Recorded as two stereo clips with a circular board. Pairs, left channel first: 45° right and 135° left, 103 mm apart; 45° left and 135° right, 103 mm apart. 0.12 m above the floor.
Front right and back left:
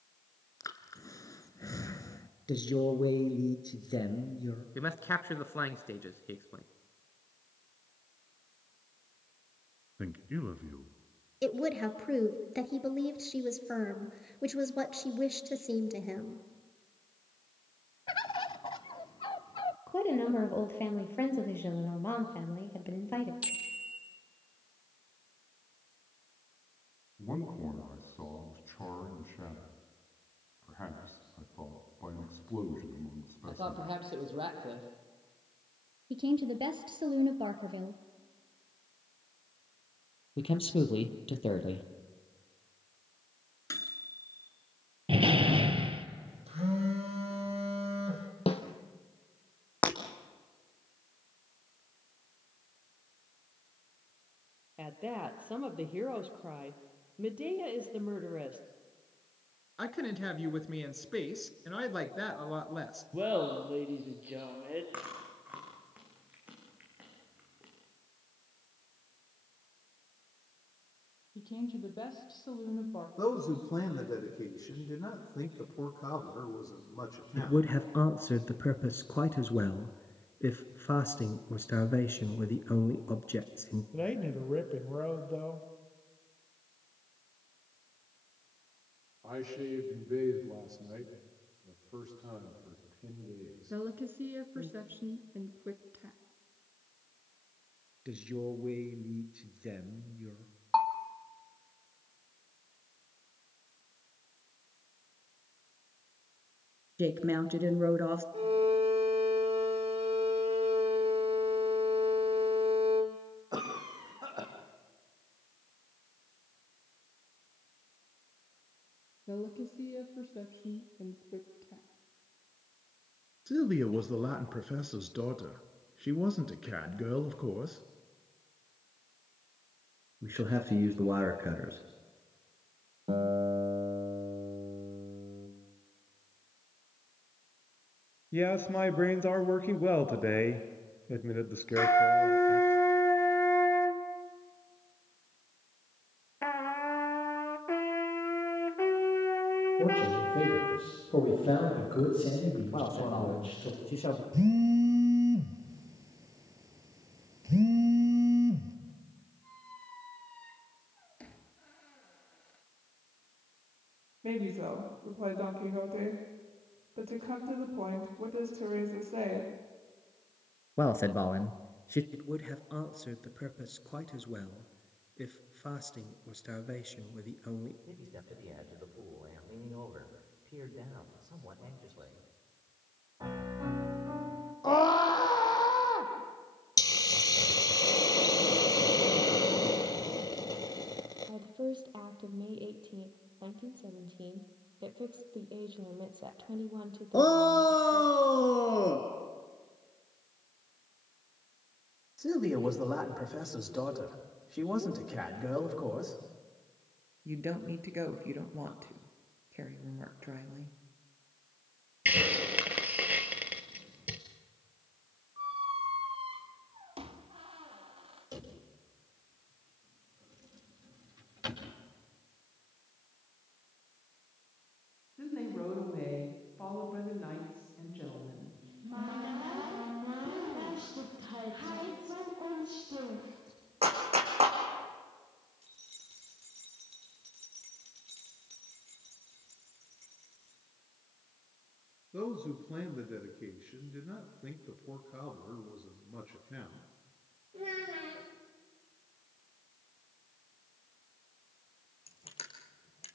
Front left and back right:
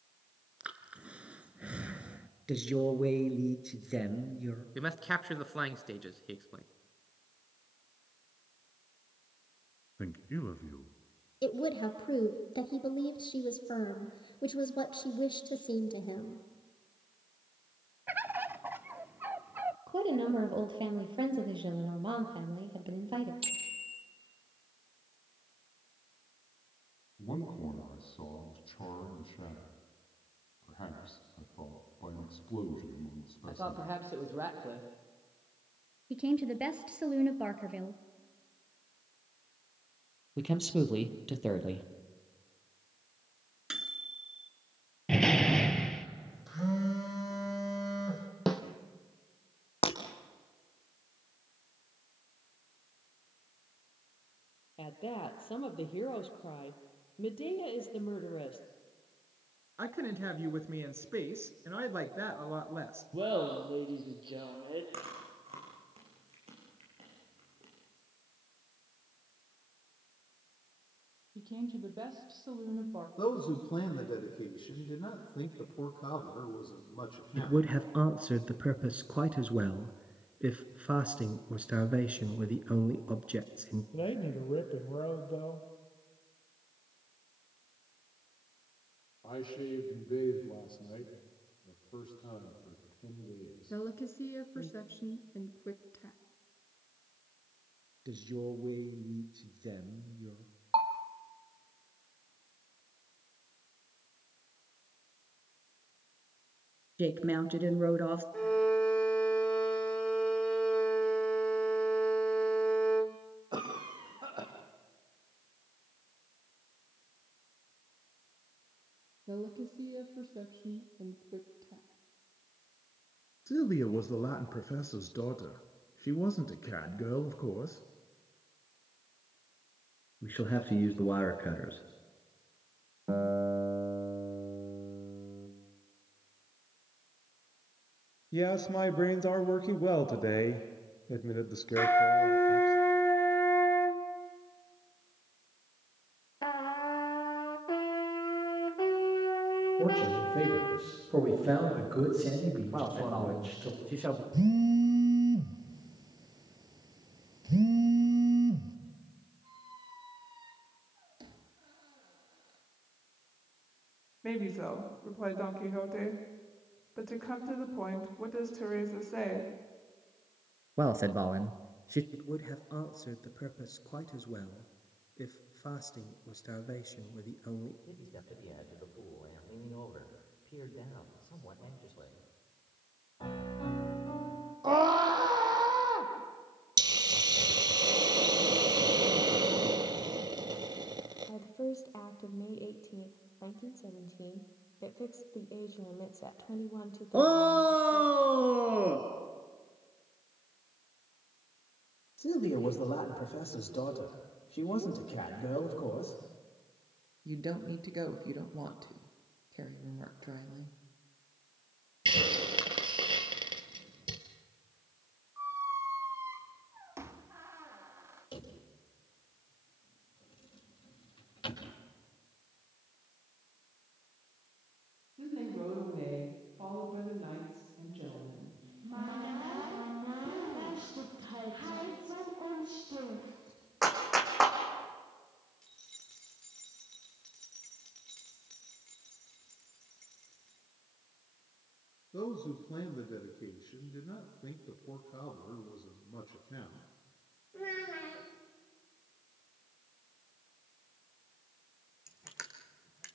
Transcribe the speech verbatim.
Does your way lead to them? Your... We must capture the flying stages, he explained. Think ill of you. It would have proved that he believed she was firm, which was what she wished to seem to him. Quite a number of old family friends of the Gillenormand family had been invited. One corner I saw was charred and shattered. Perhaps, I thought, by an explosion among the specimens. I thought perhaps it was Ratcliffe. He came to the best saloon of Barkerville. We come smoothly to Thirdly. At that, some of the heroes cried, "Medea is the murderess." I couldn't have you with me in space, and I'd like that a lot less. Well, ladies and gentlemen. He came to the best saloon of Barkerville. Those who planned the dedication did not think the poor cobbler was of much account. It would have answered the purpose quite as well if fasting or starvation were the only objects in... It ain't it a ripping road, though? I shaved and bathed last night, the first time for ten days. Delicacy of perception and quick tact. Does your way lead to them? Your... Jake mounted and rode off. Delicacy of perception and quick tact. Sylvia was the Latin professor's daughter. She wasn't a cad girl, of course. We shall have to use the wire cutters. Yes, my brains are working well today, admitted the Scarecrow. Fortunately, they favored us, for we found a good sandy beach well, that knowledge took to shovel. Maybe so, replied Don Quixote. But to come to the point, what does Teresa say? Well, said Balin, she it would have answered the purpose quite as well if fasting or starvation were the only... He stepped to the edge of the pool and, leaning over, peered down somewhat anxiously. Ah! By the first act of May eighteenth, nineteen seventeen, it fixed the age limits at twenty-one to thirty. Oh! Sylvia was the Latin professor's daughter. She wasn't a cad girl, of course. You don't need to go if you don't want to, Carrie remarked dryly. Then they rode away, followed by the knights and gentlemen. Those who planned the dedication did not think the poor cobbler was of much account.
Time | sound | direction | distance
0.6 | breathing | 65° right | 1.3 m
2.5 | a man speaking | 50° right | 2.5 m
4.8 | a man speaking | 45° right | 1.1 m
10.0 | a man speaking | 75° left | 1.2 m
11.4 | a woman speaking | 45° left | 2.5 m
18.1 | a bird | 70° right | 0.5 m
19.9 | a woman speaking | 110° right | 3 m
23.4 | a bicycle bell | 150° right | 3 m
27.2 | a man speaking | 25° left | 5.5 m
33.5 | a man speaking | 155° left | 4.5 m
36.1 | a woman speaking | 150° left | 2.0 m
40.4 | a man speaking | 50° right | 2.5 m
43.7 | a microwave | 55° right | 1.6 m
45.1 | a door slam | 130° left | 1.5 m
46.5 | a phone buzzing | 135° left | 5.5 m
48.5 | a snare drum | 45° right | 2.5 m
49.8 | breaking glass | 30° left | 2 m
54.8 | a woman speaking | 60° left | 2.5 m
59.8 | a woman speaking | 135° right | 1.7 m
63.1 | laughter | 155° right | 2.5 m
64.9 | chewing | 150° right | 8.5 m
71.3 | a woman speaking | 90° right | 3.5 m
73.2 | a man speaking | 10° left | 4 m
77.4 | a man speaking | 75° right | 1.2 m
83.9 | a man speaking | 35° left | 3 m
89.2 | a man speaking | 80° left | 7 m
93.7 | a woman speaking | 85° left | 1.4 m
98.0 | a man speaking | 150° right | 1.7 m
100.7 | a bell | 135° right | 2.0 m
107.0 | a woman speaking | 175° left | 1.5 m
108.3 | a violin | 125° left | 1.7 m
113.5 | a cough | 175° right | 6 m
119.3 | a woman speaking | 95° right | 2 m
123.5 | a man speaking | 50° left | 1.2 m
130.2 | a man speaking | 95° left | 1.9 m
133.1 | a guitar | 160° left | 3.5 m
138.3 | a man speaking | 15° left | 1.9 m
141.8 | a flute | 5° right | 1.4 m
146.4 | a trumpet | 15° left | 1.4 m
149.8 | a man speaking | 85° right | 9 m
152.7 | a man speaking | 60° right | 6 m
154.3 | a phone buzzing | 175° right | 1.6 m
159.4 | a squeak | 120° right | 1.4 m
164.2 | a woman speaking | 130° left | 6 m
170.8 | a man speaking | 95° right | 1.4 m
172.1 | a man speaking | 40° left | 1.8 m
177.9 | a man speaking | 85° left | 7.5 m
183.2 | a piano | 80° left | 5.5 m
184.6 | a scream | 90° right | 4.5 m
186.8 | a hiss | 95° right | 1.1 m
191.3 | a woman speaking | 100° left | 3 m
197.1 | a shout | 70° right | 1.5 m
202.2 | a man speaking | 50° left | 6.5 m
207.2 | a woman speaking | 165° right | 2.5 m
212.1 | a hiss | 155° right | 1.9 m
215.4 | a squeak | 160° left | 2 m
218.3 | a drawer | 85° left | 7.5 m
225.2 | a woman speaking | 120° right | 10 m
228.6 | a cupboard door | straight behind | 6.5 m
233.8 | a clap | 135° left | 4.5 m
235.6 | keys jangling | 130° left | 10 m
242.1 | a man speaking | 60° left | 2.5 m
247.5 | a child speaking | 120° left | 8 m
252.1 | crushing | 50° right | 4 m